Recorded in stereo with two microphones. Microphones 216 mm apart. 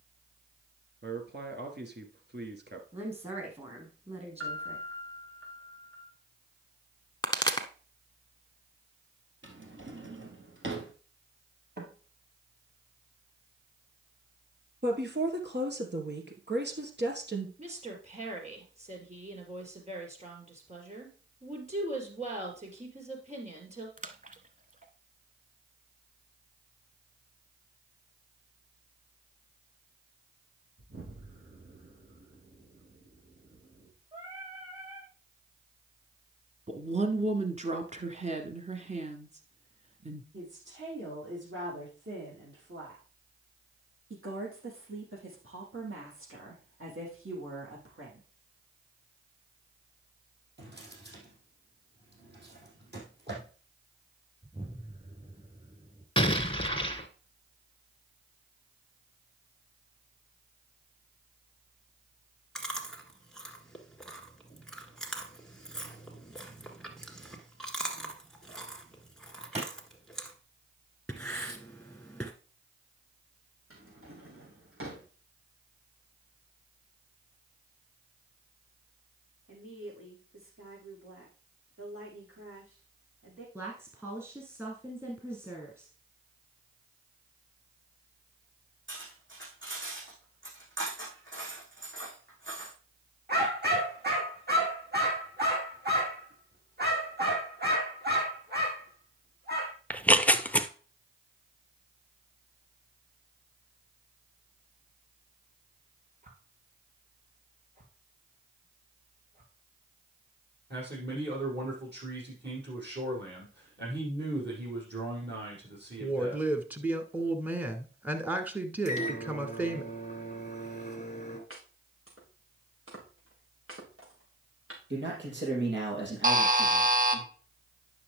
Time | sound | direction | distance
1.0 | a man speaking | 55° right (ahead or behind) | 1.7 m
2.9 | a woman speaking | 30° right (ahead or behind) | 4 m
4.4 | a piano | 75° right (ahead or behind) | 3 m
7.2 | a pop | 20° left (ahead or behind) | 0.8 m
9.4 | a drawer | 65° right (ahead or behind) | 2 m
11.8 | knocking | 50° right (ahead or behind) | 2 m
14.8 | a woman speaking | 55° right (ahead or behind) | 2.5 m
17.6 | a woman speaking | 30° right (ahead or behind) | 3 m
24.0 | a splash | 35° right (ahead or behind) | 0.8 m
30.8 | an explosion | 80° right | 4 m
34.1 | singing | 25° right (ahead or behind) | 7 m
36.7 | a woman speaking | 30° right (ahead or behind) | 1.3 m
40.3 | a woman speaking | 60° right (ahead or behind) | 4.5 m
44.1 | a woman speaking | 75° right (ahead or behind) | 5 m
50.6 | a drawer | 55° right (ahead or behind) | 3 m
54.4 | an explosion | 25° right (ahead or behind) | 6 m
56.2 | an explosion | 25° left (ahead or behind) | 1.0 m
62.5 | chewing | centre (ahead or behind) | 1.6 m
69.5 | a clap | 30° right (ahead or behind) | 3.5 m
71.1 | writing | 5° left (ahead or behind) | 1.7 m
73.7 | a drawer | 75° right (ahead or behind) | 3 m
79.5 | a woman speaking | 80° right | 6 m
83.5 | a woman speaking | 10° right (ahead or behind) | 2 m
88.9 | cutlery clinking | 65° right (ahead or behind) | 5 m
93.3 | a dog barking | 50° right (ahead or behind) | 2.5 m
99.9 | tearing paper | 5° left (ahead or behind) | 0.5 m
106.2 | a whoosh | 40° right (ahead or behind) | 2 m
110.7 | a man speaking | 55° right (ahead or behind) | 6 m
116.0 | a woman speaking | 10° right (ahead or behind) | 1.1 m
118.8 | a microwave | 35° left (ahead or behind) | 1.8 m
121.5 | chopping | 75° right (ahead or behind) | 4 m
124.9 | a man speaking | 55° right (ahead or behind) | 4 m
126.2 | a buzzer | 40° right (ahead or behind) | 0.9 m